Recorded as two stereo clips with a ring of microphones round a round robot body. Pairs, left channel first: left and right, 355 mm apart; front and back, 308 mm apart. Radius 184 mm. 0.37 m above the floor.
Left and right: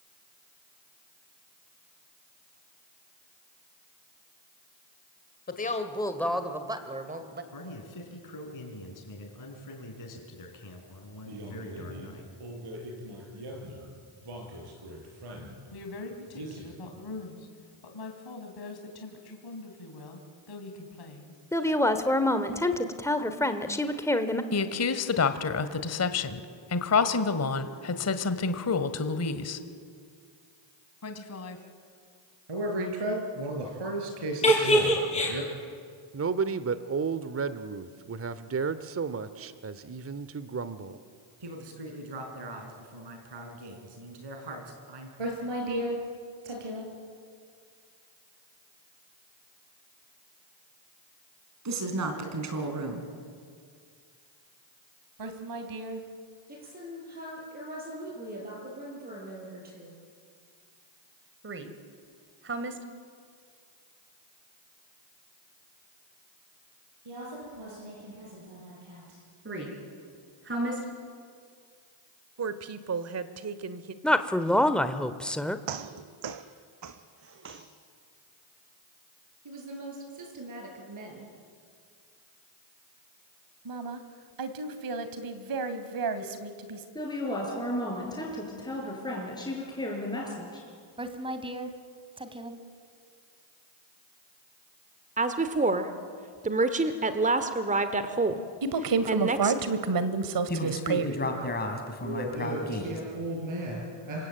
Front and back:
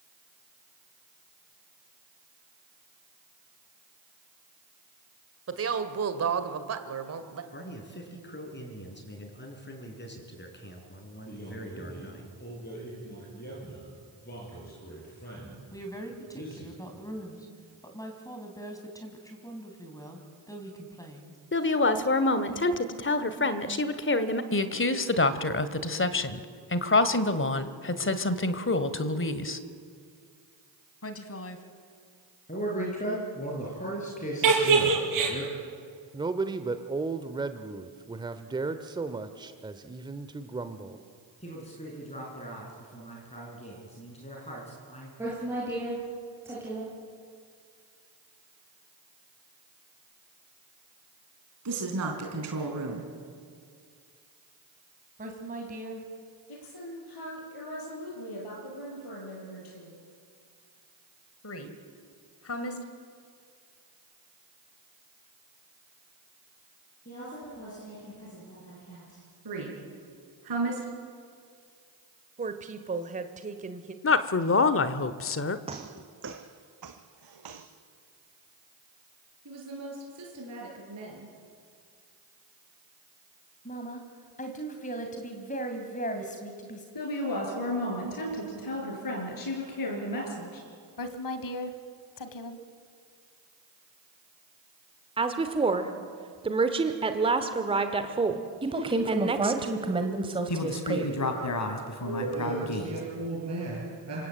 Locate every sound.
5.5 s a woman speaking: 150° left, 2 m; by 7.4 s 145° right, 2.5 m
7.5 s a man speaking: 55° left, 6 m
11.2 s a man speaking: 65° right, 9.5 m
15.7 s a woman speaking: 80° left, 3.5 m
21.5 s a woman speaking: 10° left, 1.6 m
24.5 s a woman speaking: 45° left, 1.7 m
31.0 s a woman speaking: 40° left, 3 m
32.5 s a man speaking: 70° right, 6.5 m
34.4 s a giggle: 165° left, 6 m
36.1 s a man speaking: 110° right, 1.1 m
41.4 s a man speaking: 75° right, 5.5 m
45.2 s a woman speaking: 95° right, 8.5 m
51.6 s a woman speaking: 135° right, 4 m
55.2 s a woman speaking: 115° right, 3.5 m
56.5 s a woman speaking: 25° right, 10 m
61.4 s a woman speaking: 40° right, 2.5 m
67.0 s a woman speaking: 70° right, 9.5 m
69.5 s a woman speaking: 150° right, 7 m
72.4 s a woman speaking: 120° right, 1.5 m
74.0 s a woman speaking: 5° left, 1.2 m
75.7 s footsteps: 105° right, 1.7 m; by 77.7 s 150° right, 2 m
79.5 s a woman speaking: 130° right, 7 m
83.7 s a woman speaking: 65° right, 2.5 m
87.0 s a woman speaking: 10° left, 7.5 m
91.0 s a woman speaking: 15° right, 2.5 m
95.2 s a woman speaking: 130° right, 1.4 m
98.6 s a woman speaking: 105° right, 1.9 m
100.5 s a man speaking: 25° left, 3 m
102.0 s a woman speaking: 130° right, 8.5 m